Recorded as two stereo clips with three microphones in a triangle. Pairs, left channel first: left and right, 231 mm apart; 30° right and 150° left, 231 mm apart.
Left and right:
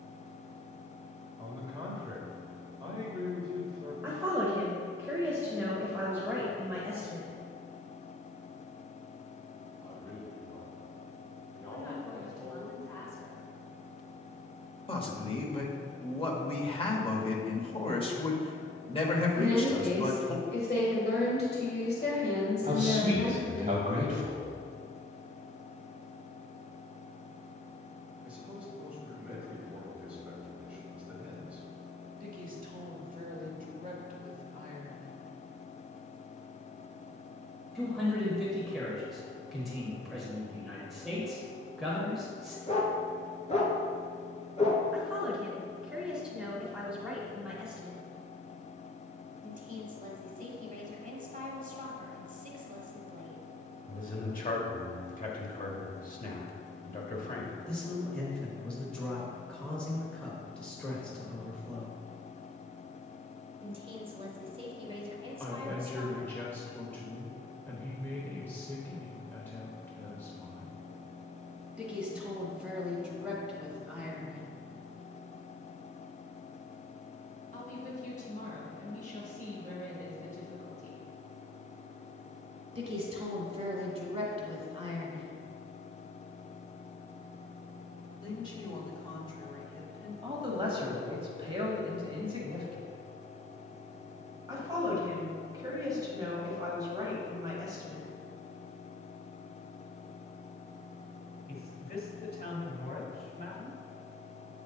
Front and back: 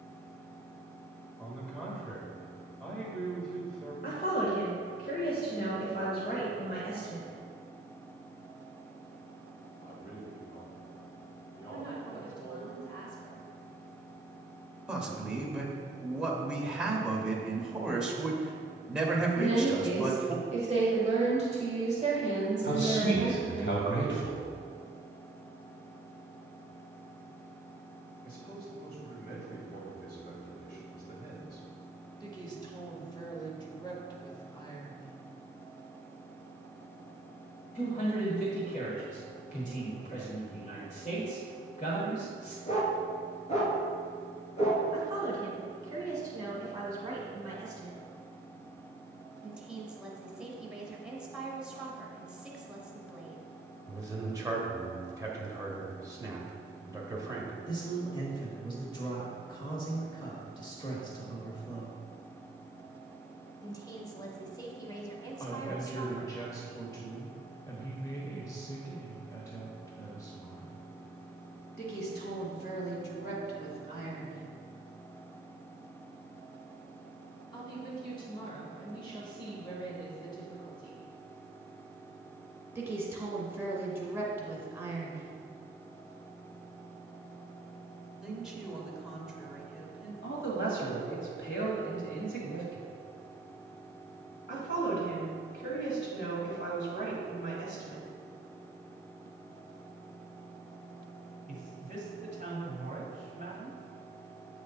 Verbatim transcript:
On the contrary, I agree with you, sir. I followed him, curious to know if I was right in my estimate. I really do not know. The Why not go to London to ask her? Possibly, but what we have of it in Horace would never have In reached any us. But case, Hol- if they had learned to use their hands How in their sweet and how grateful. I suppose the most rudimentary form of this French tradition is the hens. Dicky's tone fairly dripped with irony. two hundred fifty carriages containing the President of the United States, governors. I followed him, curious to know if I was right in my estimate. Contains lets a safety razor and spiral stropper and six lesson blade. I was in the chart room with Captain Carter, Snap, and Doctor Frank. This little infant was the drop causing the cup of distress to overflow. Contains lets a safety razor and spiral I stropper. I entered a jest or two, and he made a sickening attempt at a smile. Dicky's tone fairly dripped with irony. I'll be with you tomorrow, and we shall see wherein is the difficulty. Dicky's tone fairly dripped with irony. Ling Chu, on the contrary, and all the lesser lights paled into insignificance. I followed him, curious to know if I was right in my estimate. Is this the town of Norwich, madam?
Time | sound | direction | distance
1.4 | a man speaking | 110° right | 1.5 m
4.0 | a woman speaking | 15° right | 1.0 m
9.8 | a man speaking | 20° left | 2 m
11.7 | a woman speaking | 25° left | 1.2 m
14.9 | a man speaking | 70° left | 0.9 m
19.4 | a woman speaking | 100° left | 1.5 m
22.6 | a man speaking | 45° right | 1.8 m
28.2 | a man speaking | 5° right | 2 m
32.2 | a woman speaking | 90° right | 1.2 m
37.8 | a man speaking | straight ahead | 1.3 m
42.7 | a dog barking | 30° left | 1.3 m
44.9 | a woman speaking | 170° right | 1.4 m
49.4 | a woman speaking | 125° right | 1.2 m
53.9 | a man speaking | 85° left | 1.1 m
57.7 | a man speaking | 10° left | 1.0 m
63.6 | a woman speaking | 75° right | 0.9 m
65.4 | a woman speaking | 20° left | 0.9 m
71.8 | a woman speaking | 5° right | 1.9 m
77.5 | a woman speaking | 35° left | 2.5 m
82.8 | a woman speaking | 135° right | 1.3 m
88.2 | a woman speaking | 65° left | 1.0 m
90.2 | a man speaking | 30° right | 1.5 m
94.5 | a woman speaking | 20° right | 1.8 m
101.5 | a man speaking | 110° left | 1.5 m